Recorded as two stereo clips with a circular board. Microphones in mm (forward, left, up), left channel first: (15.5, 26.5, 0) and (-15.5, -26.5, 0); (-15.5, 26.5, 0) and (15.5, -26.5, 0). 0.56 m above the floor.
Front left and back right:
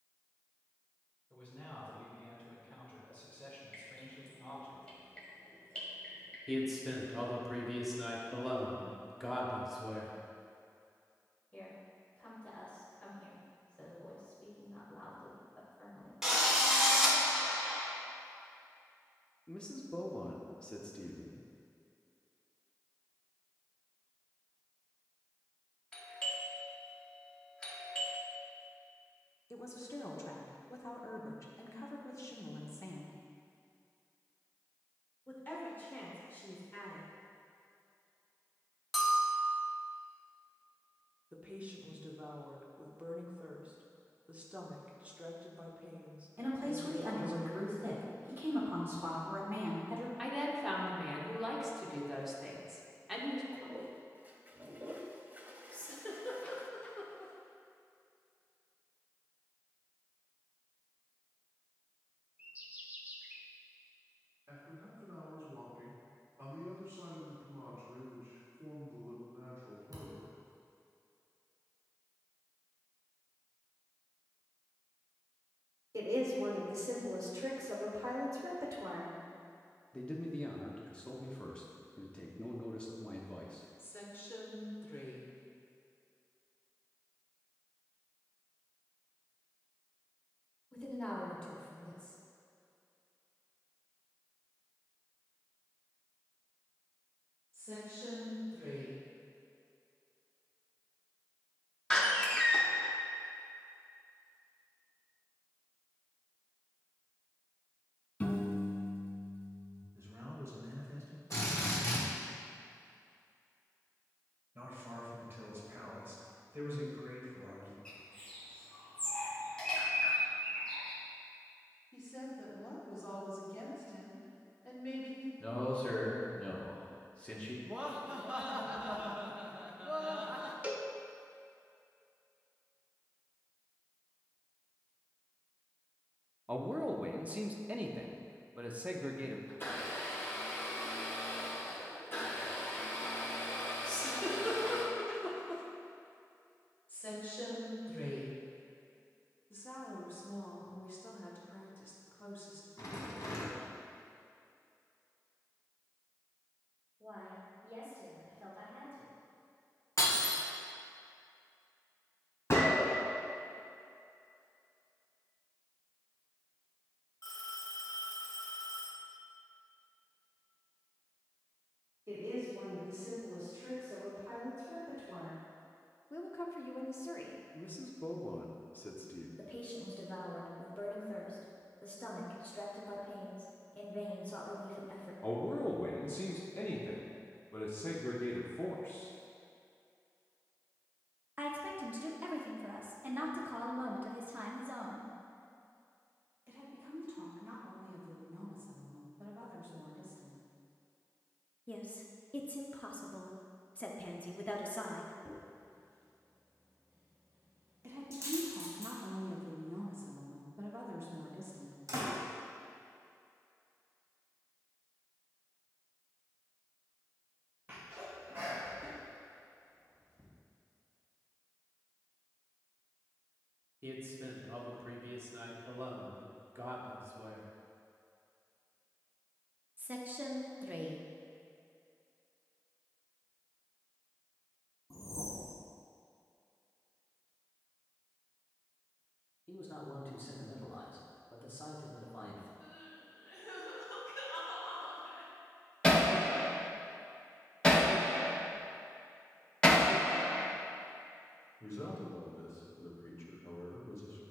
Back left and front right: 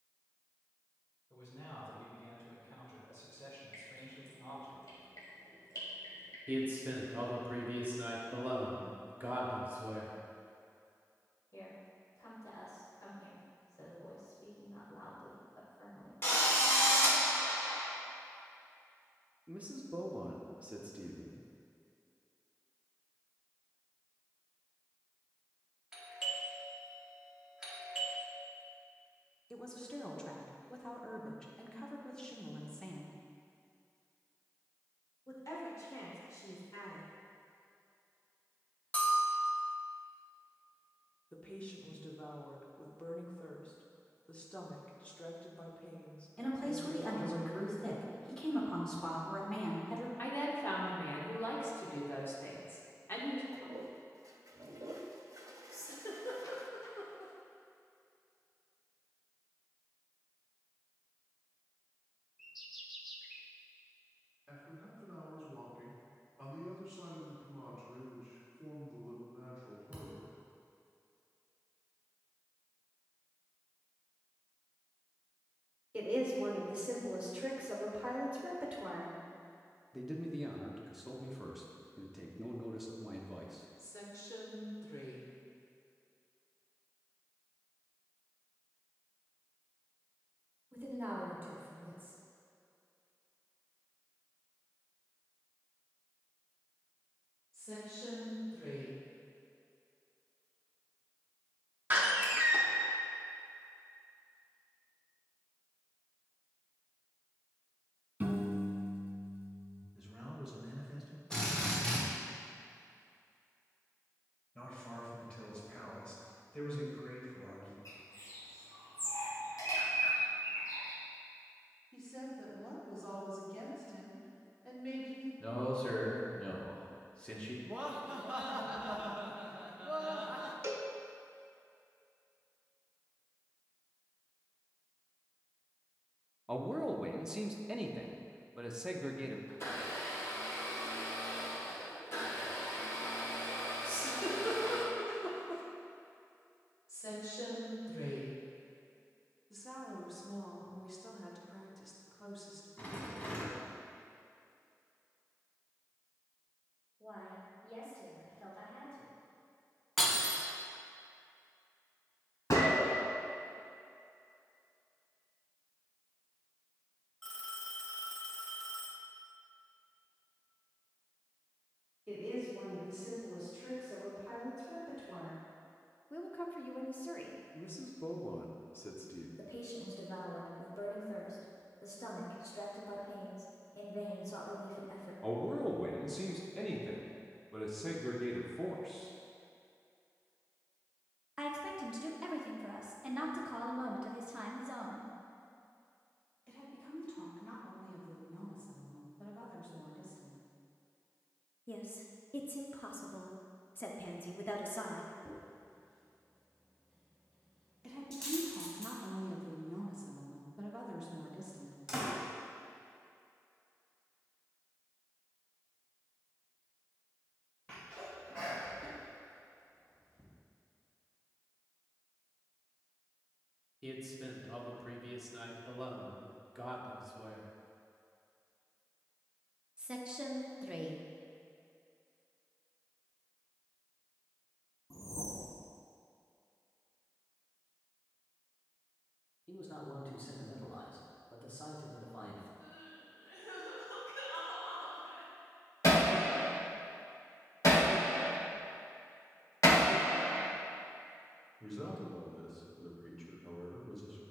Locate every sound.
1.3 s a man speaking: 120° left, 2 m
3.7 s dripping: 135° left, 1.5 m
6.5 s a man speaking: 35° right, 1.3 m
11.5 s a woman speaking: 130° left, 2.5 m
16.2 s a drill: 160° left, 1.5 m
19.5 s a man speaking: 5° right, 0.8 m
25.9 s a doorbell: 5° left, 1.3 m
29.5 s a woman speaking: 45° left, 0.9 m
35.3 s a woman speaking: 115° left, 1.4 m
38.9 s a bell: 155° left, 0.8 m
41.3 s a woman speaking: straight behind, 1.0 m
46.4 s a woman speaking: 160° right, 1.7 m
50.2 s a woman speaking: 155° left, 1.3 m
53.5 s a toilet flushing: 60° right, 0.6 m
55.7 s a giggle: 125° left, 1.0 m
62.4 s a bird: 140° right, 0.6 m
64.5 s a man speaking: 145° right, 1.7 m
69.9 s a thud: 130° right, 2.0 m
75.9 s a woman speaking: 125° right, 1.5 m
79.9 s a man speaking: 20° left, 0.7 m
83.8 s a woman speaking: 105° left, 1.3 m
90.7 s a woman speaking: 10° right, 1.6 m
97.5 s a woman speaking: 160° right, 1.8 m
101.9 s a door slam: 10° right, 0.9 m
108.2 s a piano: straight ahead, 1.8 m
109.9 s a man speaking: 140° right, 1.8 m
111.3 s a drill: 45° left, 1.7 m
114.5 s a man speaking: 170° right, 2 m
117.8 s a bird: 135° left, 1.8 m
121.9 s a woman speaking: 40° left, 1.6 m
125.4 s a man speaking: 85° left, 1.0 m
127.7 s laughter: 85° right, 0.6 m
130.6 s a cowbell: 65° right, 0.6 m
136.5 s a man speaking: 120° right, 0.6 m
139.5 s a blender: 100° left, 1.7 m
143.8 s a giggle: 130° left, 1.4 m
146.9 s a woman speaking: 120° left, 2.5 m
149.5 s a woman speaking: 30° left, 1.3 m
152.8 s a rattle: 60° left, 1.2 m
157.0 s a woman speaking: 170° right, 2 m
160.0 s breaking glass: 30° left, 1.4 m
162.5 s a gunshot: 100° left, 1.4 m
167.2 s a phone ringing: 40° left, 1.3 m
172.1 s a woman speaking: 145° right, 2.0 m
176.1 s a woman speaking: 70° left, 0.8 m
177.5 s a man speaking: 100° left, 0.8 m
179.4 s a woman speaking: 125° left, 1.3 m
185.2 s a man speaking: 35° left, 0.8 m
191.4 s a woman speaking: 115° right, 0.7 m
196.5 s a woman speaking: 175° right, 2 m
201.7 s a woman speaking: 105° left, 0.7 m
205.2 s a dropped coin: 160° right, 1.8 m
207.8 s a woman speaking: 135° right, 0.8 m
211.9 s a door slam: 140° right, 1.8 m
217.7 s a sneeze: 170° right, 2 m
223.8 s a man speaking: 145° right, 1.1 m
229.8 s a woman speaking: 110° right, 0.8 m
234.9 s a whoosh: 90° left, 0.9 m
239.5 s a man speaking: 80° left, 1.3 m
242.6 s crying: 90° left, 2.5 m
245.8 s hammering: 135° left, 1.7 m
251.6 s a man speaking: 30° left, 1.5 m